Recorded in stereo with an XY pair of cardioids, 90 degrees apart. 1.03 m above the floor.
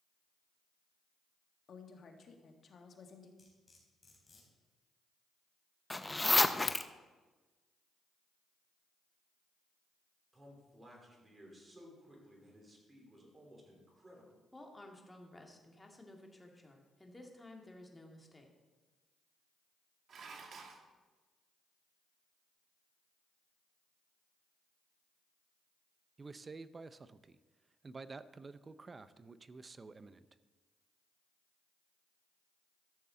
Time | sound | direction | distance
1.7 | a woman speaking | 55° left | 1.6 m
3.4 | cutlery clinking | 35° left | 4 m
5.9 | a zipper | 15° left | 0.6 m
10.3 | a man speaking | 25° right | 3.5 m
14.5 | a woman speaking | 15° left | 1.9 m
20.1 | dishes clattering | 60° right | 1.2 m
26.2 | a man speaking | 30° right | 0.5 m